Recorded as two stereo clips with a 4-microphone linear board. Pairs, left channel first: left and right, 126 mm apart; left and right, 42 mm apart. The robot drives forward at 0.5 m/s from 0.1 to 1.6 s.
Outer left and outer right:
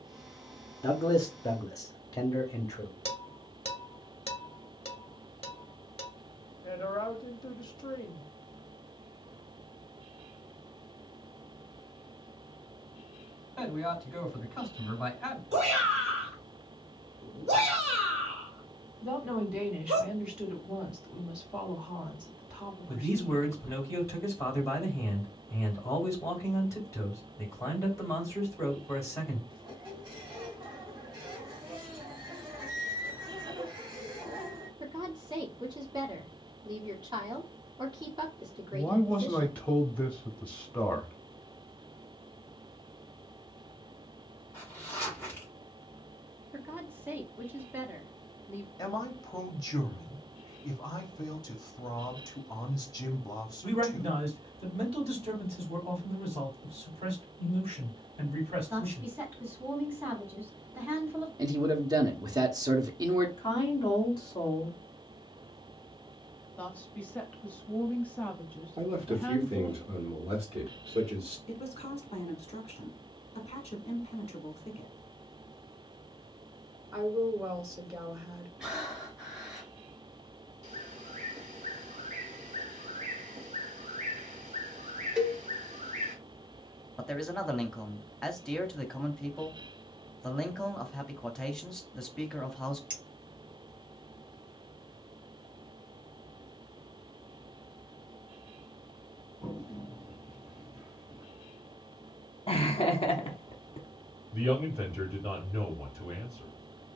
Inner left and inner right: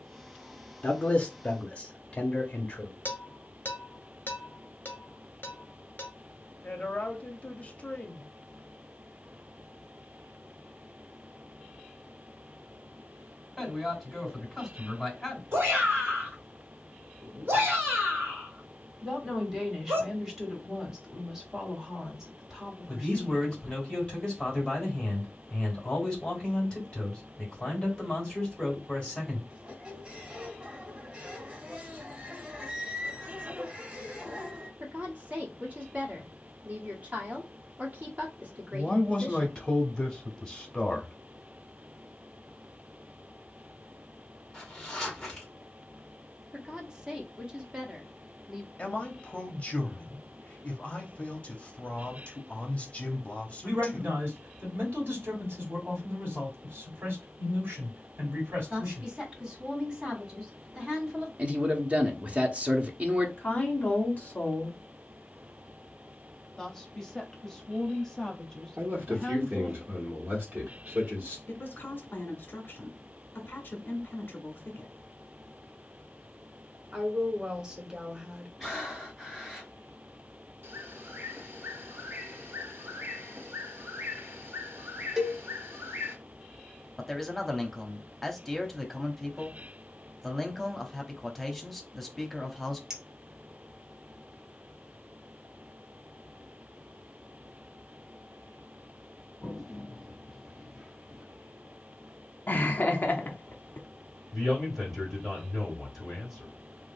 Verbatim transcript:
Douglas Douglas, tender and true. Head out into the stream. And we ought to go for the customer by ad. Without knowing Danish, I understood at once that we must follow Hans at the top of With these words, Pinocchio took his father by the hand, and, always walking on tiptoes, they climbed up the monster's throat for a second. For God's sake, which is better? Leave your child, or keep up this degrading Why wasn't position? I told this at the start? For God's sake, which is better? Leave... Am I pro-German if I fail to throb to honest Jim Blossom? We recognized that mental disturbances were often the result of suppressed emotion and repressed Thus vision. Beset with swarming savages, the handful of... And he would have done it with that sort of inward... Kind old soul. Thus beset with swarming savages... I left a few things unmolested, such as... It was caused by an obstruction, a patch of impenetrable thicket. I will well, said Galahad. But there is another Lincoln, as dear to the common people, the Lincoln of happy quotations, the speaker of house... The young inventor did not know what to answer.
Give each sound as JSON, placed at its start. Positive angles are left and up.
{"t": 0.8, "sound": "a man speaking", "side_deg": 30, "distance_m": 0.7}
{"t": 3.0, "sound": "dishes clattering", "side_deg": 50, "distance_m": 1.0}
{"t": 6.6, "sound": "a woman speaking", "side_deg": 35, "distance_m": 0.7}
{"t": 13.6, "sound": "a man speaking", "side_deg": 0, "distance_m": 2.0}
{"t": 15.5, "sound": "a shout", "side_deg": -60, "distance_m": 1.9}
{"t": 19.0, "sound": "a woman speaking", "side_deg": -5, "distance_m": 1.9}
{"t": 22.9, "sound": "a man speaking", "side_deg": 25, "distance_m": 1.8}
{"t": 29.5, "sound": "a squeak", "side_deg": -35, "distance_m": 1.4}
{"t": 34.8, "sound": "a woman speaking", "side_deg": -40, "distance_m": 1.5}
{"t": 38.7, "sound": "a man speaking", "side_deg": 10, "distance_m": 0.6}
{"t": 44.5, "sound": "a zipper", "side_deg": 15, "distance_m": 1.4}
{"t": 46.5, "sound": "a woman speaking", "side_deg": -15, "distance_m": 0.8}
{"t": 48.8, "sound": "a man speaking", "side_deg": 30, "distance_m": 0.8}
{"t": 53.6, "sound": "a man speaking", "side_deg": -60, "distance_m": 2.0}
{"t": 58.7, "sound": "a woman speaking", "side_deg": -15, "distance_m": 1.8}
{"t": 61.4, "sound": "a man speaking", "side_deg": -30, "distance_m": 0.7}
{"t": 63.4, "sound": "a woman speaking", "side_deg": 35, "distance_m": 1.5}
{"t": 66.6, "sound": "a woman speaking", "side_deg": 10, "distance_m": 0.8}
{"t": 68.8, "sound": "a man speaking", "side_deg": -55, "distance_m": 1.2}
{"t": 71.5, "sound": "a woman speaking", "side_deg": 50, "distance_m": 1.3}
{"t": 76.9, "sound": "a woman speaking", "side_deg": -25, "distance_m": 1.5}
{"t": 78.6, "sound": "breathing", "side_deg": -5, "distance_m": 1.2}
{"t": 80.6, "sound": "a bird", "side_deg": -75, "distance_m": 1.0}
{"t": 85.2, "sound": "a cowbell", "side_deg": -5, "distance_m": 0.6}
{"t": 87.0, "sound": "a man speaking", "side_deg": 5, "distance_m": 0.7}
{"t": 92.9, "sound": "a clink", "side_deg": -10, "distance_m": 1.1}
{"t": 99.4, "sound": "a toilet flushing", "side_deg": 0, "distance_m": 2.0}
{"t": 102.5, "sound": "laughter", "side_deg": 50, "distance_m": 0.8}
{"t": 104.3, "sound": "a man speaking", "side_deg": 0, "distance_m": 1.9}